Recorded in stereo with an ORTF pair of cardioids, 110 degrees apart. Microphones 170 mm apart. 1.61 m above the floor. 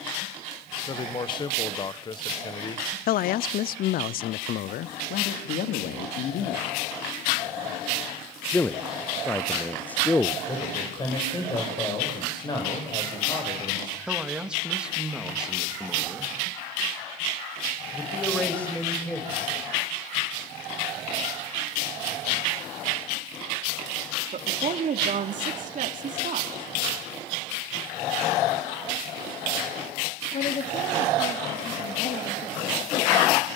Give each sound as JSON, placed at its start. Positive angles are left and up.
{"t": 0.9, "sound": "a man speaking", "azimuth_deg": 25, "distance_m": 1.2}
{"t": 3.1, "sound": "a man speaking", "azimuth_deg": 60, "distance_m": 0.8}
{"t": 5.1, "sound": "a man speaking", "azimuth_deg": 70, "distance_m": 2.5}
{"t": 8.5, "sound": "a man speaking", "azimuth_deg": 10, "distance_m": 0.5}
{"t": 10.5, "sound": "a man speaking", "azimuth_deg": 25, "distance_m": 7.0}
{"t": 14.1, "sound": "a man speaking", "azimuth_deg": -5, "distance_m": 3.0}
{"t": 17.9, "sound": "a man speaking", "azimuth_deg": 5, "distance_m": 9.5}
{"t": 24.3, "sound": "a woman speaking", "azimuth_deg": -45, "distance_m": 3.0}
{"t": 30.3, "sound": "a woman speaking", "azimuth_deg": 45, "distance_m": 3.5}